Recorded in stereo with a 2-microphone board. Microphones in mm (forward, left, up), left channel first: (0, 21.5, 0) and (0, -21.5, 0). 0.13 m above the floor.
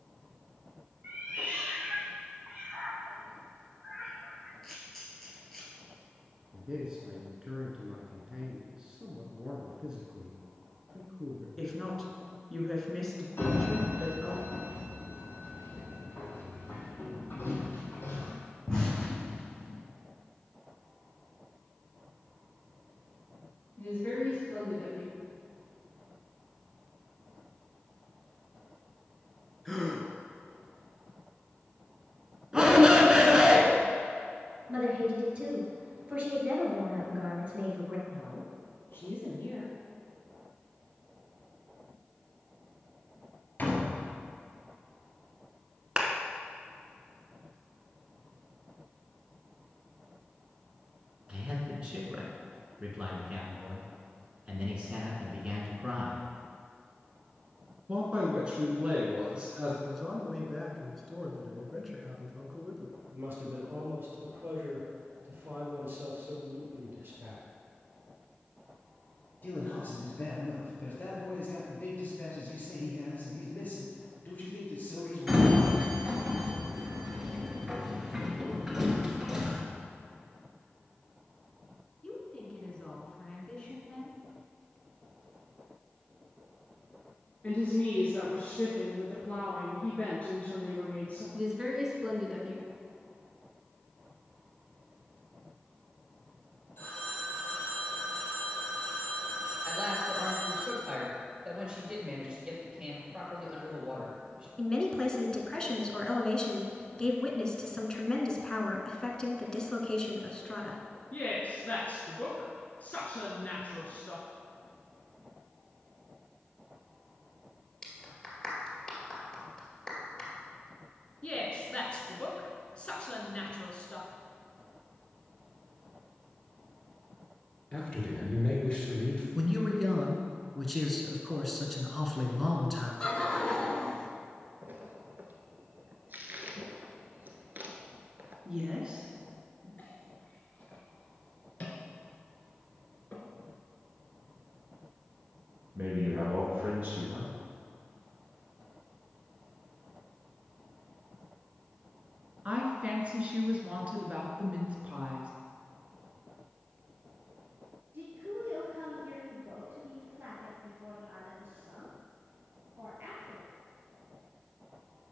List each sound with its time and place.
1.0 s a cat meowing: 45° right (ahead or behind), 2.5 m; by 4.5 s centre (ahead or behind), 4 m
4.6 s a camera shutter: 5° left (ahead or behind), 2.5 m
6.5 s a man speaking: 15° right (ahead or behind), 1.3 m
11.6 s a woman speaking: 5° left (ahead or behind), 1.6 m
13.4 s a sliding door: 60° left (ahead or behind), 1.7 m
18.7 s an explosion: 20° left (ahead or behind), 2.5 m
23.8 s a woman speaking: 50° left (ahead or behind), 2.5 m
29.6 s a gasp: 5° left (ahead or behind), 1.2 m
32.5 s a shout: 20° right (ahead or behind), 1.2 m
34.7 s a woman speaking: 30° right (ahead or behind), 2.5 m
38.1 s a woman speaking: 60° left (ahead or behind), 3 m
43.6 s a door slam: 45° left (ahead or behind), 1.8 m
46.0 s a clap: 20° right (ahead or behind), 1.0 m
51.3 s a man speaking: 20° right (ahead or behind), 1.6 m
57.9 s a man speaking: 25° right (ahead or behind), 1.4 m
59.8 s a man speaking: centre (ahead or behind), 1.3 m
63.1 s a man speaking: 45° right (ahead or behind), 3 m
69.4 s a man speaking: 40° left (ahead or behind), 2.5 m
75.3 s a sliding door: 10° right (ahead or behind), 1.5 m
82.0 s a woman speaking: 20° left (ahead or behind), 1.5 m
87.4 s a woman speaking: 30° left (ahead or behind), 1.7 m
91.3 s a woman speaking: 10° right (ahead or behind), 1.5 m
96.8 s a phone ringing: 50° left (ahead or behind), 3 m
99.6 s a man speaking: 15° right (ahead or behind), 2 m
104.6 s a woman speaking: 20° left (ahead or behind), 1.1 m
111.1 s a woman speaking: 40° left (ahead or behind), 1.3 m
117.8 s a clap: 15° left (ahead or behind), 2 m
121.2 s a woman speaking: 25° left (ahead or behind), 1.5 m
127.7 s a man speaking: 25° left (ahead or behind), 2 m
129.3 s a man speaking: centre (ahead or behind), 1.2 m
133.0 s laughter: 20° left (ahead or behind), 1.0 m
134.6 s a splash: 50° right (ahead or behind), 0.9 m
138.4 s a woman speaking: 25° right (ahead or behind), 1.7 m
139.8 s a clink: 40° left (ahead or behind), 1.5 m
145.8 s a man speaking: 35° right (ahead or behind), 1.6 m
152.4 s a woman speaking: 30° right (ahead or behind), 1.5 m
157.9 s a woman speaking: 55° right (ahead or behind), 2.5 m